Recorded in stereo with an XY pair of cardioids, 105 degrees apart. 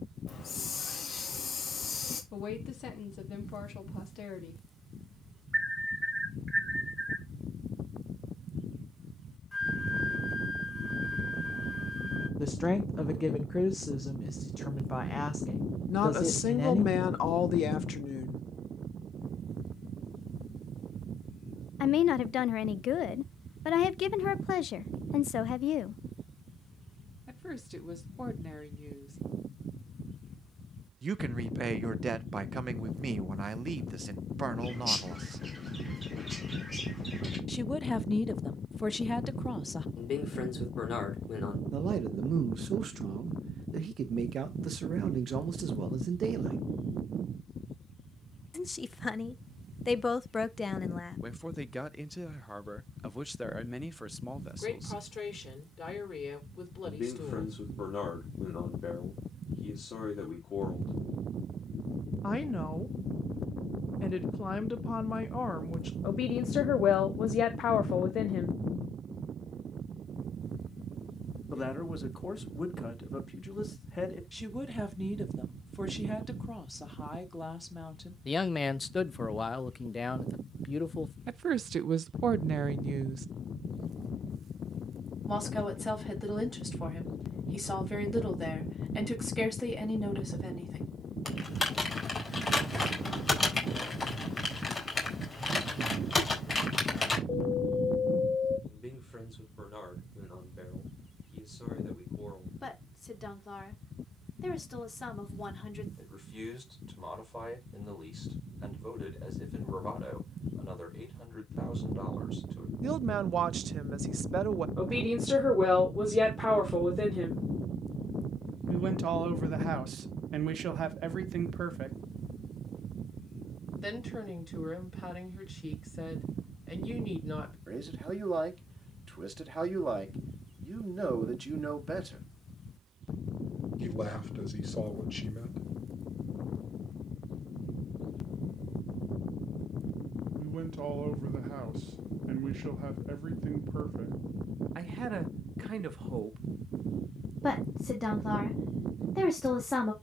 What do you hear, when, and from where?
0.3 s a hiss: 45° left, 2 m
2.3 s a woman speaking: 65° left, 2 m
5.5 s an alarm: 5° right, 2.5 m
9.5 s a flute: 20° left, 4 m
12.4 s a woman speaking: 20° left, 0.8 m
15.9 s a woman speaking: 70° left, 1.5 m
21.8 s a woman speaking: 70° left, 0.5 m
27.3 s a woman speaking: 5° left, 2.5 m
31.0 s a man speaking: 35° right, 0.9 m
34.6 s a bird: straight ahead, 3 m
37.5 s a woman speaking: 20° left, 0.9 m
40.0 s a man speaking: 55° left, 3 m
41.7 s a man speaking: 55° right, 1.5 m
48.5 s a woman speaking: 25° left, 0.7 m
51.2 s a man speaking: 5° left, 0.7 m
54.6 s a woman speaking: 40° left, 4.5 m
56.8 s a man speaking: 50° left, 2.5 m
62.2 s a woman speaking: 30° left, 0.7 m
66.0 s a woman speaking: 65° left, 0.7 m
71.5 s a man speaking: 25° left, 1.9 m
74.3 s a woman speaking: 10° left, 2.5 m
78.2 s a man speaking: 30° left, 0.6 m
81.3 s a woman speaking: 50° right, 0.7 m
85.3 s a woman speaking: 5° left, 6 m
91.2 s typing on a keyboard: 20° left, 4 m
97.3 s an alarm: 25° left, 3.5 m
98.7 s a man speaking: 10° left, 4 m
102.6 s a woman speaking: 25° left, 3.5 m
106.0 s a man speaking: 5° right, 5.5 m
112.8 s a woman speaking: 55° right, 0.6 m
114.8 s a woman speaking: 10° left, 3.5 m
118.7 s a man speaking: 65° right, 1.3 m
123.8 s a woman speaking: 15° left, 6 m
127.7 s a man speaking: 25° right, 2.5 m
133.8 s a man speaking: 15° left, 5.5 m
140.4 s a man speaking: 65° right, 0.9 m
144.8 s a man speaking: 55° right, 1.8 m
147.4 s a woman speaking: 20° left, 2.5 m